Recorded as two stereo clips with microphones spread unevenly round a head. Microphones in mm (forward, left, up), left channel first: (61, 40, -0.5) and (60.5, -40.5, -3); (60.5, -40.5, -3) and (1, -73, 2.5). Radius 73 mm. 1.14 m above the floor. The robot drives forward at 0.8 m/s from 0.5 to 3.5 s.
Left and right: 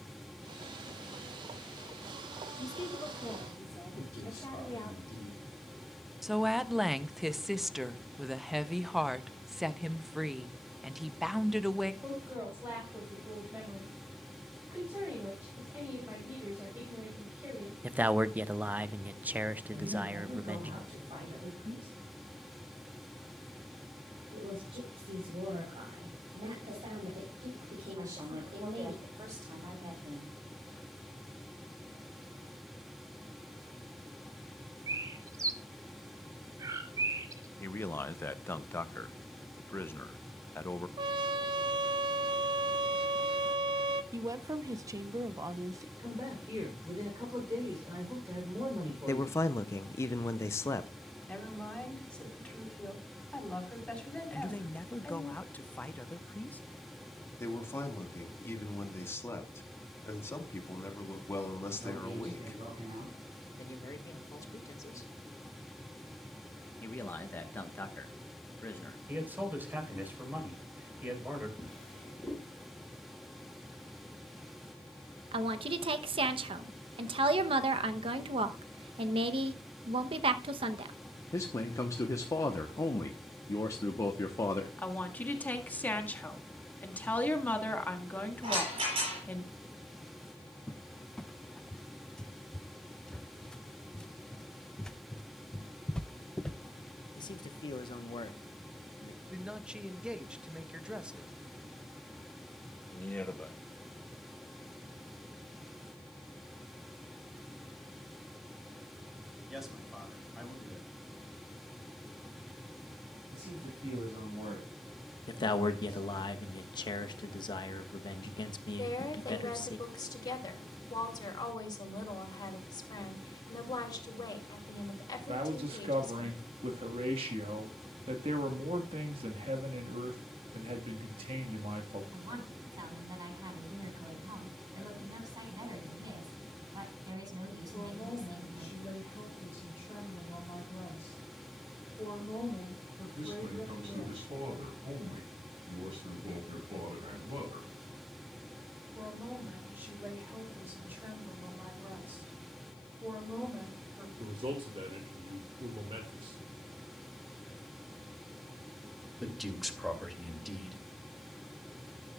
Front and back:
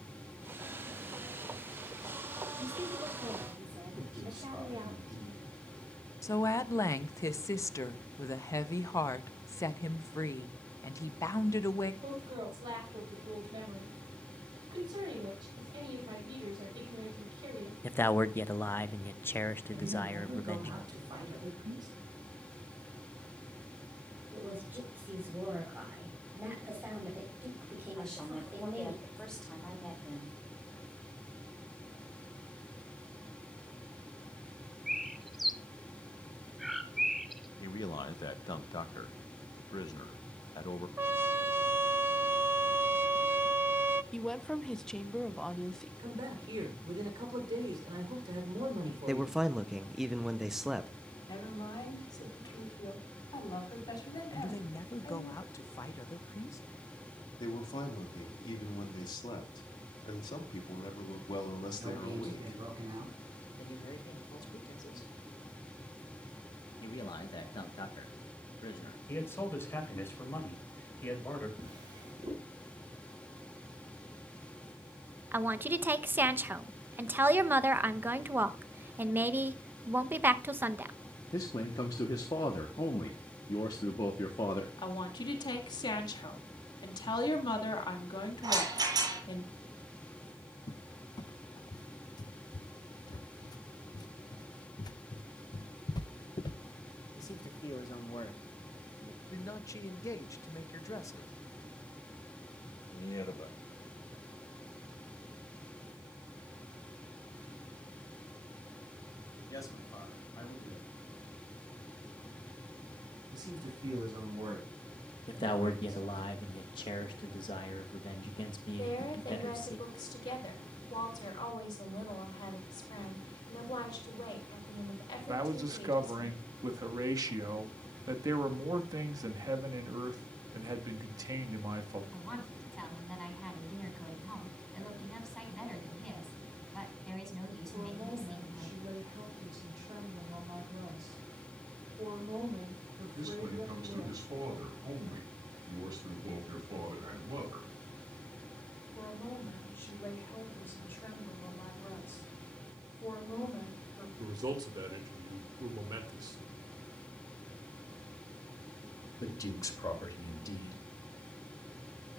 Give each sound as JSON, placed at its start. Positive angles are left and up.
{"t": 2.6, "sound": "a woman speaking", "azimuth_deg": 140, "distance_m": 1.0}
{"t": 4.0, "sound": "a man speaking", "azimuth_deg": 130, "distance_m": 3.5}
{"t": 6.2, "sound": "a woman speaking", "azimuth_deg": -5, "distance_m": 0.7}
{"t": 12.0, "sound": "a woman speaking", "azimuth_deg": -170, "distance_m": 5.5}
{"t": 17.8, "sound": "a man speaking", "azimuth_deg": -25, "distance_m": 0.7}
{"t": 19.7, "sound": "a man speaking", "azimuth_deg": -145, "distance_m": 7.0}
{"t": 24.3, "sound": "a woman speaking", "azimuth_deg": -90, "distance_m": 4.0}
{"t": 27.9, "sound": "a woman speaking", "azimuth_deg": -50, "distance_m": 2.5}
{"t": 34.9, "sound": "a bird", "azimuth_deg": -65, "distance_m": 1.3}
{"t": 37.6, "sound": "a man speaking", "azimuth_deg": 30, "distance_m": 0.7}
{"t": 41.0, "sound": "a trumpet", "azimuth_deg": -105, "distance_m": 0.5}
{"t": 44.1, "sound": "a woman speaking", "azimuth_deg": -50, "distance_m": 0.9}
{"t": 46.0, "sound": "a man speaking", "azimuth_deg": -160, "distance_m": 3.5}
{"t": 49.1, "sound": "a man speaking", "azimuth_deg": 120, "distance_m": 0.5}
{"t": 51.3, "sound": "a woman speaking", "azimuth_deg": 15, "distance_m": 4.0}
{"t": 54.3, "sound": "a man speaking", "azimuth_deg": 25, "distance_m": 0.8}
{"t": 57.4, "sound": "a man speaking", "azimuth_deg": 30, "distance_m": 2.0}
{"t": 61.8, "sound": "a man speaking", "azimuth_deg": -145, "distance_m": 3.0}
{"t": 63.6, "sound": "a man speaking", "azimuth_deg": 40, "distance_m": 2.0}
{"t": 66.8, "sound": "a man speaking", "azimuth_deg": 25, "distance_m": 1.2}
{"t": 69.1, "sound": "a man speaking", "azimuth_deg": -25, "distance_m": 4.0}
{"t": 71.6, "sound": "a drawer", "azimuth_deg": 180, "distance_m": 5.5}
{"t": 75.3, "sound": "a woman speaking", "azimuth_deg": -90, "distance_m": 0.9}
{"t": 81.3, "sound": "a man speaking", "azimuth_deg": 45, "distance_m": 1.0}
{"t": 84.8, "sound": "a woman speaking", "azimuth_deg": 20, "distance_m": 1.8}
{"t": 88.4, "sound": "a rattle", "azimuth_deg": -135, "distance_m": 8.5}
{"t": 90.7, "sound": "a cupboard door", "azimuth_deg": 5, "distance_m": 0.6}
{"t": 97.2, "sound": "a man speaking", "azimuth_deg": 70, "distance_m": 1.0}
{"t": 99.3, "sound": "a man speaking", "azimuth_deg": -10, "distance_m": 1.1}
{"t": 102.9, "sound": "a man speaking", "azimuth_deg": 20, "distance_m": 0.8}
{"t": 109.5, "sound": "a man speaking", "azimuth_deg": -5, "distance_m": 5.5}
{"t": 113.3, "sound": "a man speaking", "azimuth_deg": -150, "distance_m": 6.0}
{"t": 115.3, "sound": "a man speaking", "azimuth_deg": 60, "distance_m": 1.1}
{"t": 118.8, "sound": "a woman speaking", "azimuth_deg": 55, "distance_m": 2.5}
{"t": 125.3, "sound": "a man speaking", "azimuth_deg": -120, "distance_m": 1.6}
{"t": 132.1, "sound": "a woman speaking", "azimuth_deg": -55, "distance_m": 9.0}
{"t": 137.7, "sound": "a woman speaking", "azimuth_deg": 160, "distance_m": 4.5}
{"t": 143.2, "sound": "a man speaking", "azimuth_deg": -135, "distance_m": 7.0}
{"t": 148.9, "sound": "a woman speaking", "azimuth_deg": -25, "distance_m": 3.0}
{"t": 154.2, "sound": "a man speaking", "azimuth_deg": -135, "distance_m": 1.9}
{"t": 159.2, "sound": "a man speaking", "azimuth_deg": 0, "distance_m": 2.5}